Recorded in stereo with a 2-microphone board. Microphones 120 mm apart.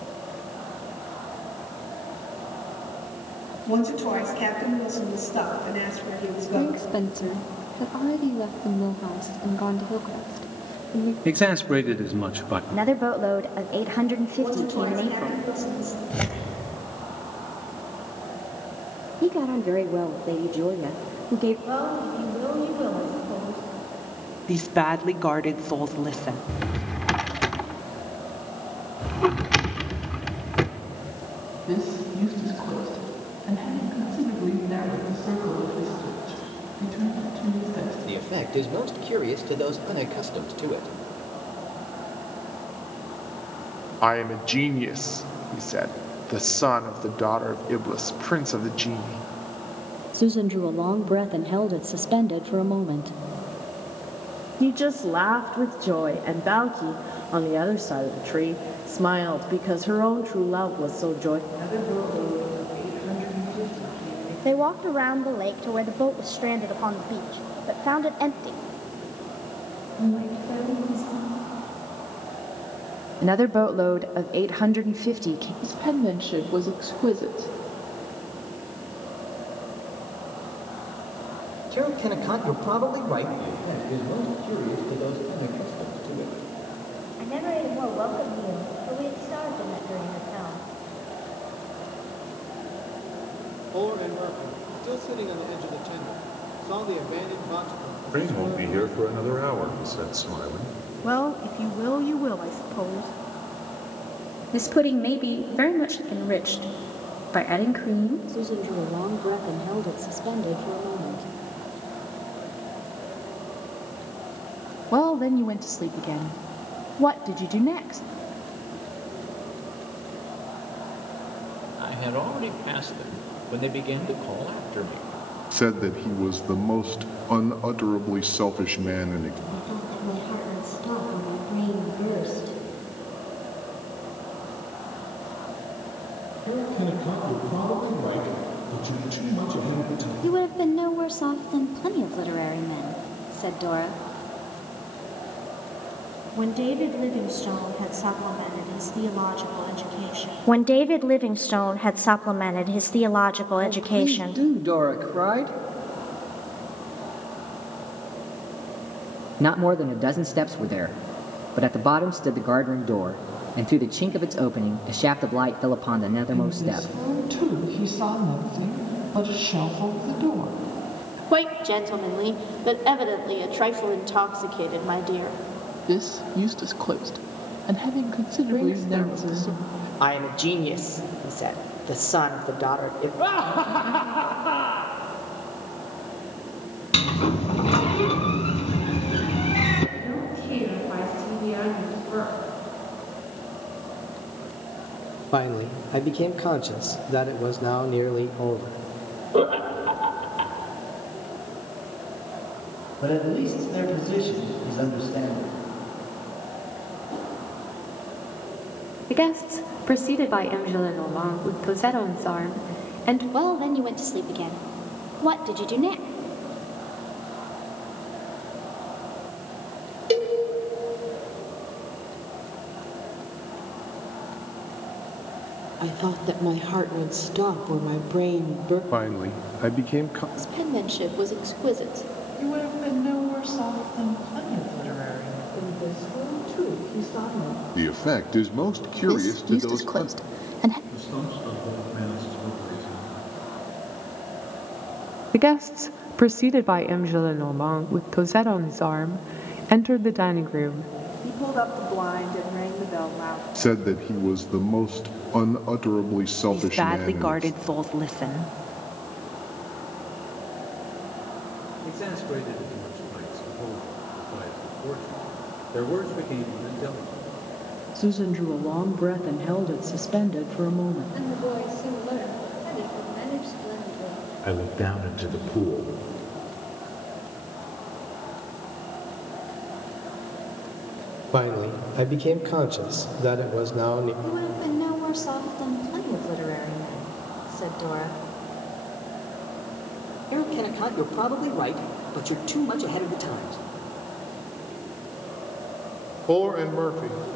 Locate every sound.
3.7 s a woman speaking: 80° left, 4.5 m
6.5 s a woman speaking: 35° left (ahead or behind), 0.9 m
11.2 s a man speaking: 10° right (ahead or behind), 0.9 m
12.7 s a woman speaking: 20° right (ahead or behind), 0.8 m
14.4 s a woman speaking: 35° right (ahead or behind), 5 m
16.1 s tearing paper: 10° left (ahead or behind), 3.5 m
19.2 s a woman speaking: 25° right (ahead or behind), 0.8 m
21.6 s a woman speaking: 20° right (ahead or behind), 3.5 m
24.5 s a woman speaking: 5° left (ahead or behind), 0.9 m
26.5 s a drawer: centre (ahead or behind), 0.7 m
31.7 s a woman speaking: 5° right (ahead or behind), 5 m
38.1 s a man speaking: 55° right (ahead or behind), 1.6 m
44.0 s a man speaking: 5° left (ahead or behind), 0.9 m
50.1 s a woman speaking: 50° right (ahead or behind), 0.8 m
54.6 s a woman speaking: 20° right (ahead or behind), 0.9 m
61.5 s a woman speaking: 20° left (ahead or behind), 8.5 m
64.5 s a woman speaking: 35° right (ahead or behind), 0.6 m
70.0 s a woman speaking: 20° left (ahead or behind), 4.5 m
73.2 s a woman speaking: 30° right (ahead or behind), 0.7 m
75.6 s a woman speaking: 40° right (ahead or behind), 0.9 m
81.7 s a man speaking: 35° right (ahead or behind), 3 m
83.4 s a man speaking: 65° left (ahead or behind), 3 m
87.2 s a woman speaking: 5° right (ahead or behind), 3 m
93.7 s a man speaking: 55° right (ahead or behind), 2 m
98.1 s a man speaking: 30° right (ahead or behind), 2.5 m
101.0 s a woman speaking: 20° left (ahead or behind), 0.9 m
104.5 s a woman speaking: 25° left (ahead or behind), 1.3 m
108.3 s a woman speaking: 50° right (ahead or behind), 1.6 m
114.9 s a woman speaking: 30° left (ahead or behind), 0.6 m
121.8 s a man speaking: 55° right (ahead or behind), 1.7 m
125.5 s a man speaking: 10° right (ahead or behind), 1.0 m
129.5 s a woman speaking: 50° left (ahead or behind), 5 m
136.5 s a man speaking: 60° left (ahead or behind), 7.5 m
140.2 s a woman speaking: 40° left (ahead or behind), 1.0 m
146.3 s a woman speaking: 65° right (ahead or behind), 4 m
150.5 s a woman speaking: 10° left (ahead or behind), 0.6 m
153.6 s a man speaking: 35° right (ahead or behind), 1.3 m
159.4 s a man speaking: 35° right (ahead or behind), 0.6 m
166.3 s a woman speaking: 45° right (ahead or behind), 4 m
171.3 s a woman speaking: 45° right (ahead or behind), 1.7 m
175.9 s a woman speaking: 35° right (ahead or behind), 0.8 m
178.5 s a woman speaking: 45° right (ahead or behind), 1.9 m
180.0 s a man speaking: 50° left (ahead or behind), 1.6 m
183.2 s laughter: 40° left (ahead or behind), 1.2 m
186.9 s a sliding door: 60° left (ahead or behind), 1.1 m
190.0 s a woman speaking: 20° left (ahead or behind), 7.5 m
195.3 s a man speaking: 50° left (ahead or behind), 1.1 m
199.3 s laughter: 70° right (ahead or behind), 2.5 m
203.0 s a man speaking: 45° left (ahead or behind), 4 m
207.1 s a whoosh: 60° left (ahead or behind), 8.5 m
209.1 s a woman speaking: 15° left (ahead or behind), 1.6 m
213.3 s a woman speaking: 50° right (ahead or behind), 1.3 m
220.1 s a cowbell: 65° right (ahead or behind), 2 m
225.8 s a woman speaking: 55° right (ahead or behind), 1.6 m
228.9 s a man speaking: 15° left (ahead or behind), 0.6 m
230.4 s a woman speaking: 60° right (ahead or behind), 1.5 m
232.4 s a woman speaking: 10° left (ahead or behind), 4 m
235.5 s a woman speaking: 50° left (ahead or behind), 2.5 m
237.8 s a man speaking: 35° left (ahead or behind), 0.8 m
239.1 s a woman speaking: 30° right (ahead or behind), 0.6 m
240.9 s a man speaking: 30° left (ahead or behind), 5.5 m
245.3 s a woman speaking: 20° right (ahead or behind), 0.6 m
251.2 s a woman speaking: 20° left (ahead or behind), 1.7 m
253.6 s a man speaking: 5° left (ahead or behind), 0.7 m
256.5 s a woman speaking: 5° right (ahead or behind), 0.6 m
261.8 s a man speaking: 25° left (ahead or behind), 2 m
267.9 s a woman speaking: 5° left (ahead or behind), 1.2 m
271.1 s a woman speaking: 35° left (ahead or behind), 2.5 m
274.4 s a man speaking: 20° left (ahead or behind), 1.8 m
281.3 s a man speaking: 60° right (ahead or behind), 1.8 m
284.2 s a woman speaking: 35° left (ahead or behind), 2.5 m
290.3 s a man speaking: 50° left (ahead or behind), 1.9 m
296.3 s a man speaking: centre (ahead or behind), 1.8 m